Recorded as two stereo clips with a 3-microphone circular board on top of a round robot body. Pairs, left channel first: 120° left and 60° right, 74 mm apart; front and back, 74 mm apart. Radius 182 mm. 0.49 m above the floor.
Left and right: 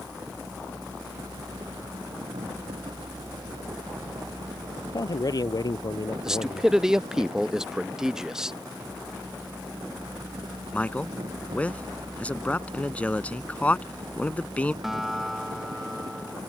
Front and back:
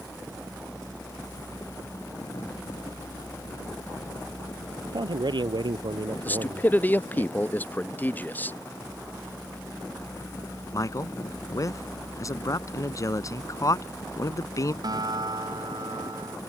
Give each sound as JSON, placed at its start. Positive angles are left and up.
{"t": 4.8, "sound": "a man speaking", "azimuth_deg": 160}
{"t": 6.2, "sound": "a man speaking", "azimuth_deg": 10}
{"t": 10.7, "sound": "a man speaking", "azimuth_deg": 45}
{"t": 14.8, "sound": "a guitar", "azimuth_deg": -150}